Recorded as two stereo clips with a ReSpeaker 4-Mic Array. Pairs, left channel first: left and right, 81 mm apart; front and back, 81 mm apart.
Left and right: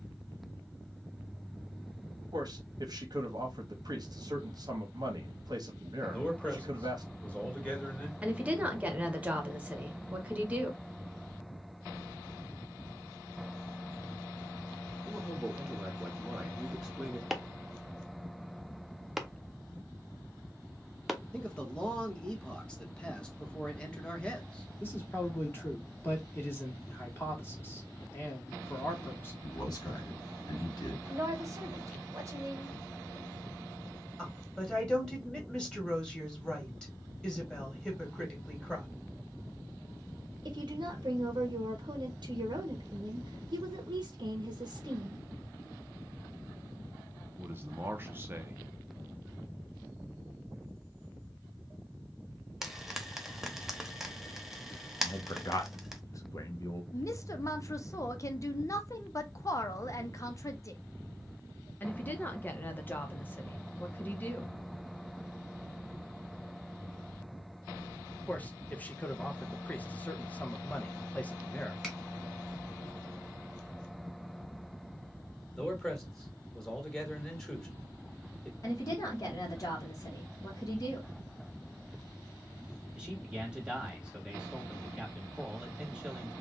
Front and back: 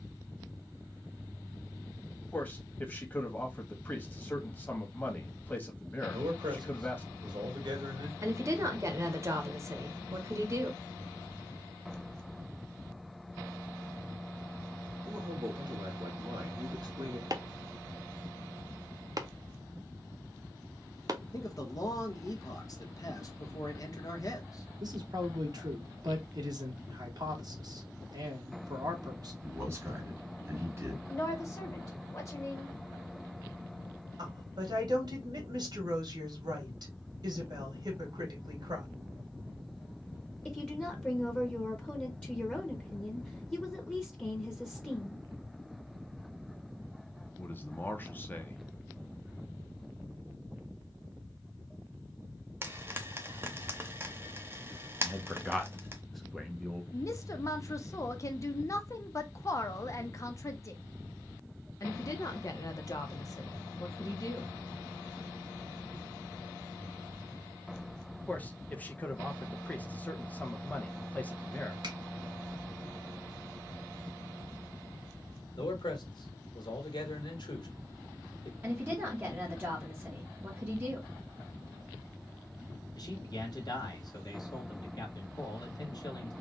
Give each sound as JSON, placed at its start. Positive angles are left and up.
{"t": 2.3, "sound": "a man speaking", "azimuth_deg": -65, "distance_m": 1.2}
{"t": 6.1, "sound": "a man speaking", "azimuth_deg": 160, "distance_m": 1.9}
{"t": 8.2, "sound": "a woman speaking", "azimuth_deg": -155, "distance_m": 1.1}
{"t": 15.1, "sound": "a man speaking", "azimuth_deg": 180, "distance_m": 1.8}
{"t": 17.3, "sound": "chopping", "azimuth_deg": 180, "distance_m": 0.6}
{"t": 21.3, "sound": "a man speaking", "azimuth_deg": 15, "distance_m": 1.2}
{"t": 24.8, "sound": "a man speaking", "azimuth_deg": 150, "distance_m": 1.7}
{"t": 29.4, "sound": "a man speaking", "azimuth_deg": 125, "distance_m": 2.5}
{"t": 31.1, "sound": "a woman speaking", "azimuth_deg": -45, "distance_m": 1.5}
{"t": 34.2, "sound": "a woman speaking", "azimuth_deg": 170, "distance_m": 2.0}
{"t": 40.5, "sound": "a woman speaking", "azimuth_deg": -70, "distance_m": 0.9}
{"t": 47.4, "sound": "a man speaking", "azimuth_deg": -45, "distance_m": 0.8}
{"t": 52.6, "sound": "frying", "azimuth_deg": -165, "distance_m": 0.7}
{"t": 55.0, "sound": "a man speaking", "azimuth_deg": 90, "distance_m": 0.8}
{"t": 56.9, "sound": "a woman speaking", "azimuth_deg": 45, "distance_m": 0.8}
{"t": 61.8, "sound": "a woman speaking", "azimuth_deg": 30, "distance_m": 1.0}
{"t": 68.3, "sound": "a man speaking", "azimuth_deg": 45, "distance_m": 0.7}
{"t": 71.8, "sound": "a finger snap", "azimuth_deg": 175, "distance_m": 1.5}
{"t": 75.6, "sound": "a man speaking", "azimuth_deg": 5, "distance_m": 1.5}
{"t": 78.6, "sound": "a woman speaking", "azimuth_deg": 125, "distance_m": 1.4}
{"t": 82.9, "sound": "a man speaking", "azimuth_deg": -10, "distance_m": 1.6}